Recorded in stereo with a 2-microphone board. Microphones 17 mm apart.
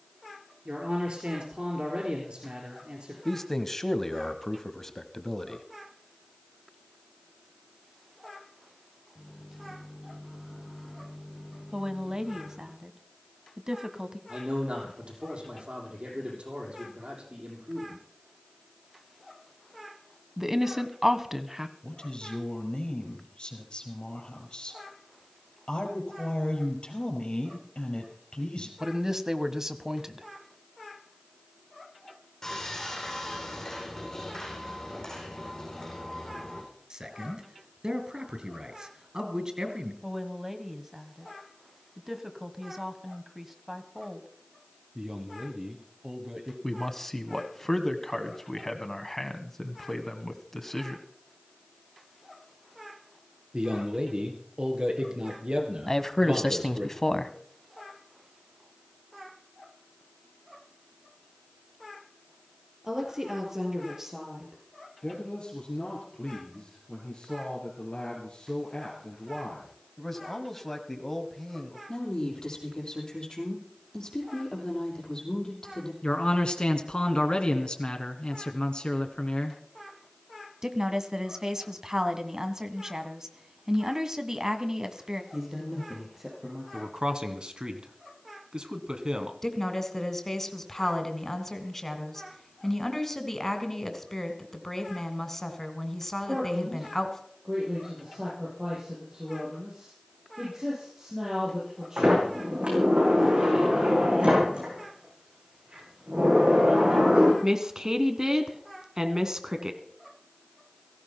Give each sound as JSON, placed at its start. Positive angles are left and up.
{"t": 0.7, "sound": "a man speaking", "side_deg": -70, "distance_m": 4.0}
{"t": 3.2, "sound": "a man speaking", "side_deg": 20, "distance_m": 1.1}
{"t": 9.2, "sound": "a microwave", "side_deg": -10, "distance_m": 7.5}
{"t": 11.7, "sound": "a woman speaking", "side_deg": -35, "distance_m": 1.3}
{"t": 14.3, "sound": "a man speaking", "side_deg": -85, "distance_m": 7.5}
{"t": 20.4, "sound": "a woman speaking", "side_deg": -20, "distance_m": 1.2}
{"t": 21.8, "sound": "a woman speaking", "side_deg": 60, "distance_m": 5.5}
{"t": 28.8, "sound": "a man speaking", "side_deg": -30, "distance_m": 1.1}
{"t": 32.4, "sound": "sawing", "side_deg": 30, "distance_m": 9.0}
{"t": 36.9, "sound": "a man speaking", "side_deg": -45, "distance_m": 3.0}
{"t": 40.0, "sound": "a woman speaking", "side_deg": -15, "distance_m": 1.6}
{"t": 45.0, "sound": "a man speaking", "side_deg": -35, "distance_m": 1.6}
{"t": 46.6, "sound": "a man speaking", "side_deg": 15, "distance_m": 1.3}
{"t": 53.5, "sound": "a man speaking", "side_deg": -70, "distance_m": 4.5}
{"t": 55.9, "sound": "a man speaking", "side_deg": 25, "distance_m": 1.2}
{"t": 62.8, "sound": "a woman speaking", "side_deg": -25, "distance_m": 5.0}
{"t": 65.0, "sound": "a man speaking", "side_deg": 50, "distance_m": 5.0}
{"t": 70.0, "sound": "a man speaking", "side_deg": 15, "distance_m": 1.6}
{"t": 71.9, "sound": "a woman speaking", "side_deg": 45, "distance_m": 6.5}
{"t": 76.0, "sound": "a man speaking", "side_deg": 60, "distance_m": 1.8}
{"t": 80.6, "sound": "a woman speaking", "side_deg": -30, "distance_m": 1.7}
{"t": 85.3, "sound": "a man speaking", "side_deg": -15, "distance_m": 5.5}
{"t": 86.7, "sound": "a man speaking", "side_deg": -50, "distance_m": 2.0}
{"t": 89.4, "sound": "a woman speaking", "side_deg": 15, "distance_m": 2.5}
{"t": 96.2, "sound": "a man speaking", "side_deg": -30, "distance_m": 7.5}
{"t": 102.0, "sound": "a sliding door", "side_deg": -70, "distance_m": 8.0}
{"t": 107.4, "sound": "a woman speaking", "side_deg": -35, "distance_m": 1.7}